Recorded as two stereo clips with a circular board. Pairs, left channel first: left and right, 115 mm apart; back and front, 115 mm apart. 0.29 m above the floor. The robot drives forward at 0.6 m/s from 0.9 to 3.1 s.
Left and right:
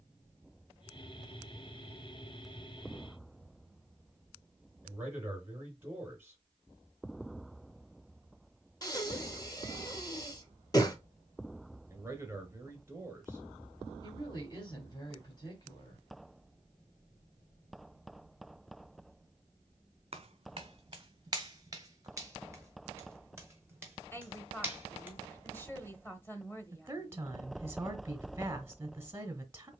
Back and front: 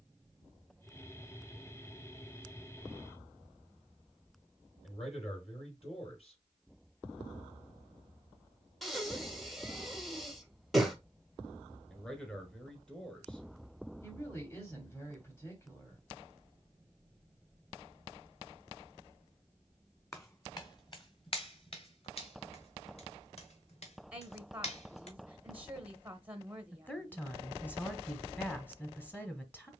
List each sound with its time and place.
4.8 s a man speaking: 155° right, 3.5 m
8.8 s breathing: 90° left, 1.3 m
11.9 s a man speaking: 115° right, 1.6 m
14.0 s a woman speaking: 120° left, 2.0 m
20.1 s footsteps: 115° right, 0.9 m; by 25.1 s 165° right, 3 m
24.1 s a woman speaking: 50° left, 0.9 m
26.7 s a woman speaking: 130° right, 1.1 m